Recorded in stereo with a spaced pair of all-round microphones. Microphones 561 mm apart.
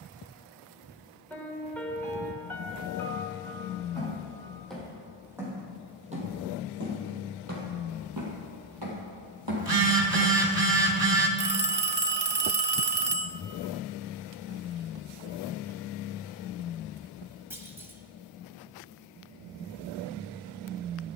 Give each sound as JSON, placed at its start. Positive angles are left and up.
{"t": 1.3, "sound": "a piano", "side_deg": 5, "distance_m": 1.9}
{"t": 4.0, "sound": "footsteps", "side_deg": 5, "distance_m": 4.0}
{"t": 9.6, "sound": "a phone buzzing", "side_deg": -35, "distance_m": 1.5}
{"t": 11.4, "sound": "a phone ringing", "side_deg": -45, "distance_m": 0.8}
{"t": 17.5, "sound": "a clunk", "side_deg": -5, "distance_m": 1.4}